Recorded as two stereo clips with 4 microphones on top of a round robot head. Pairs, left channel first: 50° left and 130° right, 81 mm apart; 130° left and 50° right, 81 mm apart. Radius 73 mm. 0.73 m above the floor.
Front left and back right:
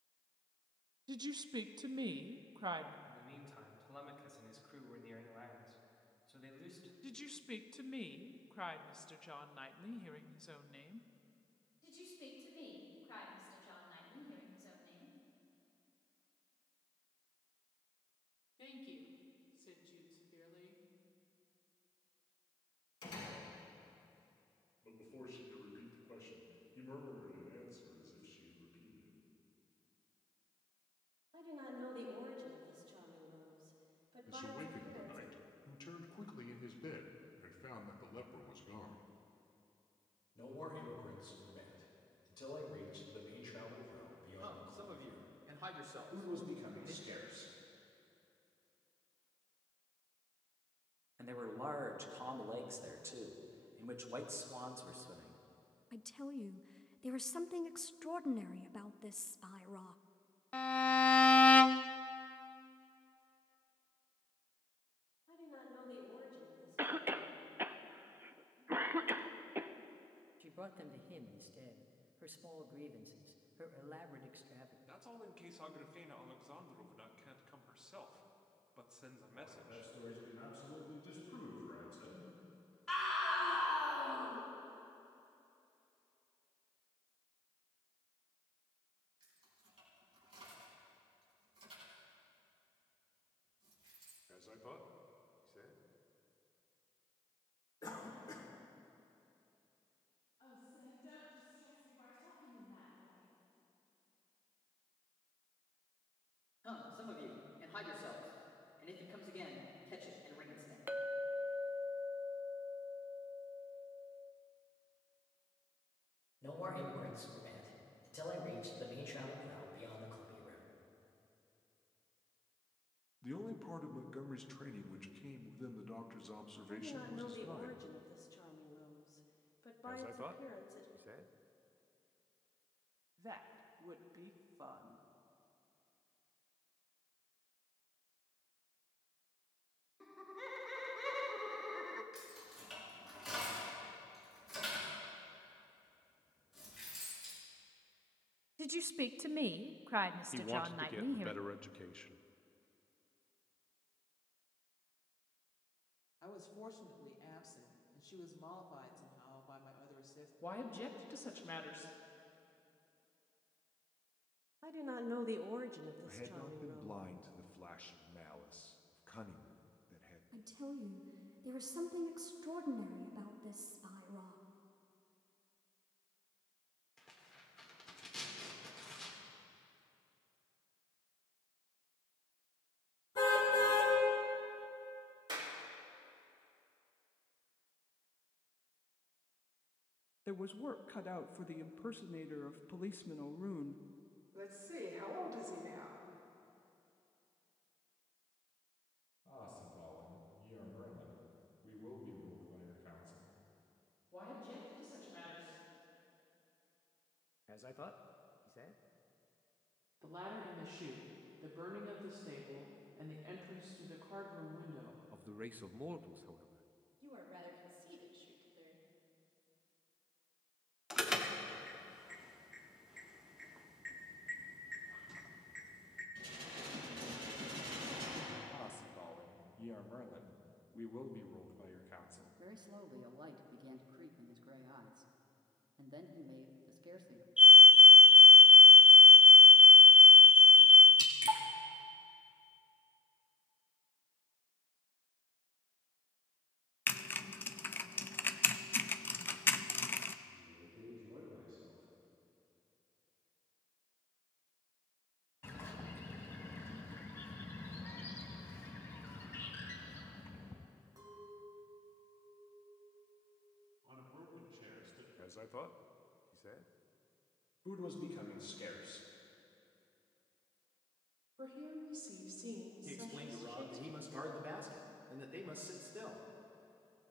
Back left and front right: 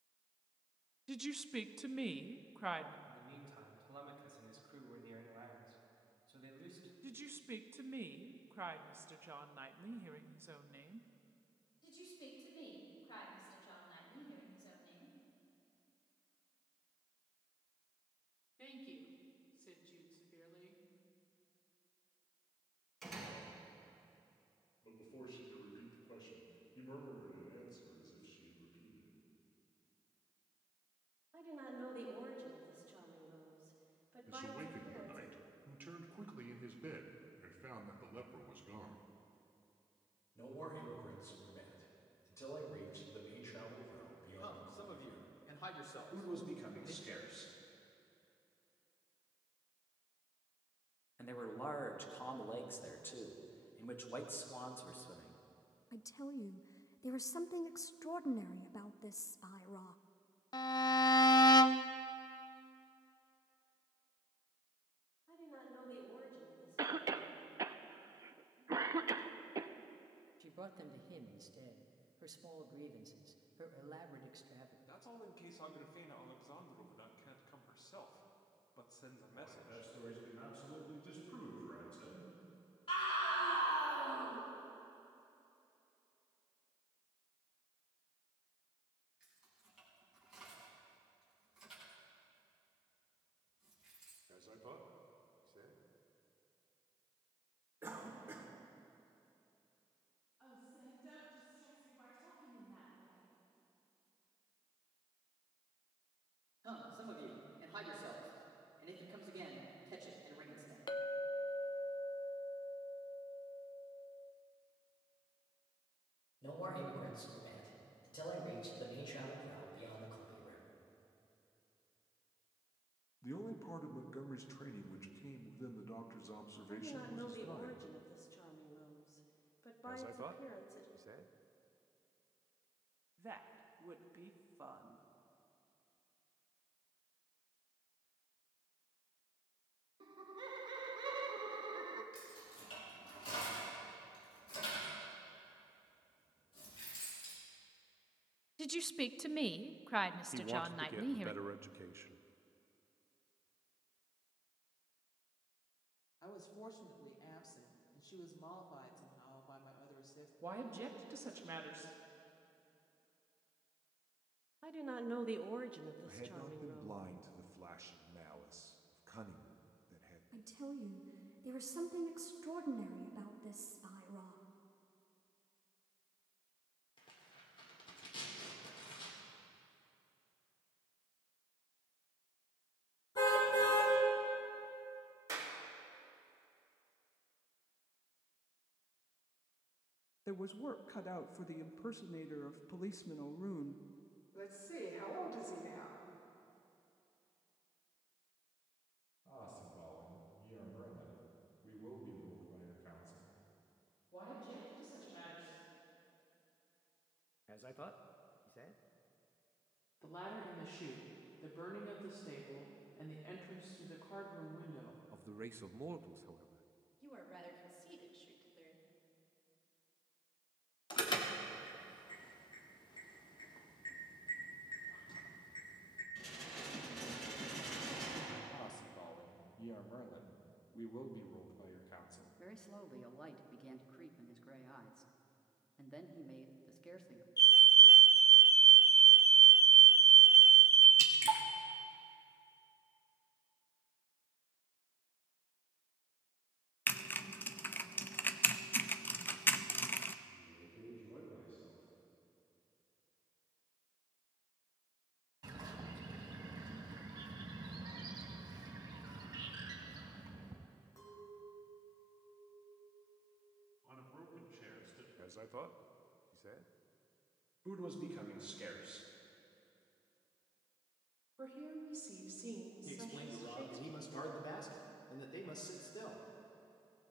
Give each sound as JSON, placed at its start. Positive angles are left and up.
{"t": 1.1, "sound": "a woman speaking", "azimuth_deg": -135, "distance_m": 0.7}
{"t": 3.1, "sound": "a man speaking", "azimuth_deg": -35, "distance_m": 2.5}
{"t": 7.0, "sound": "a woman speaking", "azimuth_deg": -25, "distance_m": 1.0}
{"t": 11.8, "sound": "a woman speaking", "azimuth_deg": 100, "distance_m": 5.0}
{"t": 18.6, "sound": "a woman speaking", "azimuth_deg": 55, "distance_m": 3.0}
{"t": 23.0, "sound": "a door slam", "azimuth_deg": 45, "distance_m": 6.5}
{"t": 24.8, "sound": "a man speaking", "azimuth_deg": 100, "distance_m": 4.5}
{"t": 31.3, "sound": "a woman speaking", "azimuth_deg": -120, "distance_m": 4.5}
{"t": 34.3, "sound": "a man speaking", "azimuth_deg": 20, "distance_m": 1.9}
{"t": 40.4, "sound": "a man speaking", "azimuth_deg": 80, "distance_m": 4.5}
{"t": 44.4, "sound": "a man speaking", "azimuth_deg": 180, "distance_m": 1.8}
{"t": 46.1, "sound": "a man speaking", "azimuth_deg": -145, "distance_m": 4.0}
{"t": 51.2, "sound": "a man speaking", "azimuth_deg": -175, "distance_m": 1.6}
{"t": 55.9, "sound": "a woman speaking", "azimuth_deg": 130, "distance_m": 0.5}
{"t": 60.5, "sound": "a violin", "azimuth_deg": 120, "distance_m": 0.5}
{"t": 65.3, "sound": "a woman speaking", "azimuth_deg": 70, "distance_m": 5.5}
{"t": 66.8, "sound": "a cough", "azimuth_deg": -75, "distance_m": 0.8}
{"t": 70.4, "sound": "a man speaking", "azimuth_deg": -65, "distance_m": 1.2}
{"t": 74.9, "sound": "a man speaking", "azimuth_deg": 150, "distance_m": 1.6}
{"t": 79.3, "sound": "a man speaking", "azimuth_deg": 50, "distance_m": 6.0}
{"t": 82.9, "sound": "a scream", "azimuth_deg": 135, "distance_m": 6.5}
{"t": 89.2, "sound": "keys jangling", "azimuth_deg": -135, "distance_m": 5.0}
{"t": 94.3, "sound": "a man speaking", "azimuth_deg": -30, "distance_m": 1.8}
{"t": 97.8, "sound": "a cough", "azimuth_deg": 10, "distance_m": 3.0}
{"t": 100.4, "sound": "a woman speaking", "azimuth_deg": 50, "distance_m": 7.0}
{"t": 106.6, "sound": "a man speaking", "azimuth_deg": -10, "distance_m": 2.5}
{"t": 110.9, "sound": "a clink", "azimuth_deg": 160, "distance_m": 0.5}
{"t": 116.4, "sound": "a man speaking", "azimuth_deg": 105, "distance_m": 4.5}
{"t": 123.2, "sound": "a man speaking", "azimuth_deg": 130, "distance_m": 1.3}
{"t": 126.7, "sound": "a woman speaking", "azimuth_deg": 85, "distance_m": 1.6}
{"t": 129.9, "sound": "a man speaking", "azimuth_deg": -70, "distance_m": 0.7}
{"t": 133.2, "sound": "a woman speaking", "azimuth_deg": -100, "distance_m": 1.1}
{"t": 140.0, "sound": "laughter", "azimuth_deg": -40, "distance_m": 1.3}
{"t": 142.1, "sound": "keys jangling", "azimuth_deg": 145, "distance_m": 6.5}
{"t": 148.6, "sound": "a woman speaking", "azimuth_deg": -150, "distance_m": 0.5}
{"t": 150.3, "sound": "a man speaking", "azimuth_deg": -20, "distance_m": 0.6}
{"t": 156.2, "sound": "a woman speaking", "azimuth_deg": 95, "distance_m": 1.5}
{"t": 160.4, "sound": "a woman speaking", "azimuth_deg": -5, "distance_m": 1.5}
{"t": 164.6, "sound": "a woman speaking", "azimuth_deg": -115, "distance_m": 1.0}
{"t": 166.1, "sound": "a man speaking", "azimuth_deg": -15, "distance_m": 1.0}
{"t": 170.3, "sound": "a woman speaking", "azimuth_deg": -95, "distance_m": 1.1}
{"t": 177.0, "sound": "tearing paper", "azimuth_deg": 135, "distance_m": 2.5}
{"t": 183.2, "sound": "a car horn", "azimuth_deg": 90, "distance_m": 3.5}
{"t": 185.3, "sound": "a clap", "azimuth_deg": -100, "distance_m": 3.0}
{"t": 190.3, "sound": "a woman speaking", "azimuth_deg": 105, "distance_m": 0.7}
{"t": 194.3, "sound": "a woman speaking", "azimuth_deg": 180, "distance_m": 3.0}
{"t": 199.2, "sound": "a man speaking", "azimuth_deg": 75, "distance_m": 3.0}
{"t": 204.1, "sound": "a woman speaking", "azimuth_deg": 110, "distance_m": 5.5}
{"t": 207.5, "sound": "a man speaking", "azimuth_deg": 80, "distance_m": 0.8}
{"t": 210.0, "sound": "a woman speaking", "azimuth_deg": -175, "distance_m": 1.6}
{"t": 215.1, "sound": "a man speaking", "azimuth_deg": -75, "distance_m": 0.6}
{"t": 217.0, "sound": "a woman speaking", "azimuth_deg": -145, "distance_m": 3.0}
{"t": 220.9, "sound": "an alarm", "azimuth_deg": 145, "distance_m": 1.5}
{"t": 226.2, "sound": "dishes clattering", "azimuth_deg": -145, "distance_m": 6.0}
{"t": 228.5, "sound": "a man speaking", "azimuth_deg": 105, "distance_m": 1.4}
{"t": 232.4, "sound": "a man speaking", "azimuth_deg": -150, "distance_m": 1.3}
{"t": 237.4, "sound": "a fire alarm", "azimuth_deg": 155, "distance_m": 3.0}
{"t": 241.0, "sound": "dripping", "azimuth_deg": -100, "distance_m": 1.6}
{"t": 246.9, "sound": "typing on a keyboard", "azimuth_deg": 90, "distance_m": 0.6}
{"t": 250.2, "sound": "a man speaking", "azimuth_deg": -165, "distance_m": 5.5}
{"t": 255.4, "sound": "a bird", "azimuth_deg": -10, "distance_m": 3.0}
{"t": 261.0, "sound": "a clink", "azimuth_deg": 180, "distance_m": 2.5}
{"t": 263.8, "sound": "a man speaking", "azimuth_deg": -125, "distance_m": 6.0}
{"t": 265.2, "sound": "a man speaking", "azimuth_deg": 0, "distance_m": 0.8}
{"t": 267.6, "sound": "a man speaking", "azimuth_deg": 25, "distance_m": 3.0}
{"t": 271.4, "sound": "a woman speaking", "azimuth_deg": -115, "distance_m": 3.5}
{"t": 272.9, "sound": "a man speaking", "azimuth_deg": 165, "distance_m": 1.8}